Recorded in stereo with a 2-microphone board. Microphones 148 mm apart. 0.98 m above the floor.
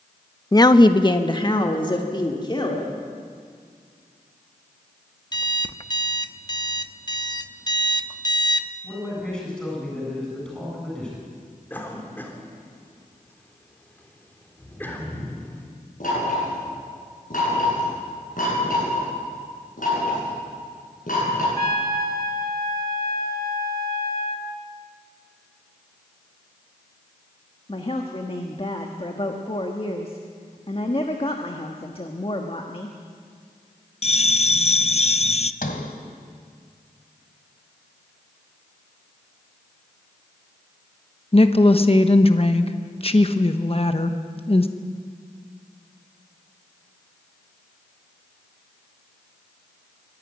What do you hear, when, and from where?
0.5 s a woman speaking: 25° left (ahead or behind), 0.5 m; by 2.9 s 30° left (ahead or behind), 3 m
5.3 s an alarm clock: 30° left (ahead or behind), 0.7 m
8.8 s a man speaking: 10° left (ahead or behind), 7.5 m
11.7 s a cough: 10° left (ahead or behind), 3.5 m
16.0 s knocking: 60° left (ahead or behind), 10 m
21.6 s a trumpet: 80° right, 1.5 m
27.7 s a woman speaking: 40° left (ahead or behind), 1.4 m
34.0 s a bell: 45° left (ahead or behind), 0.5 m
35.6 s a sliding door: 75° left (ahead or behind), 2 m
41.3 s a woman speaking: 40° left (ahead or behind), 1.1 m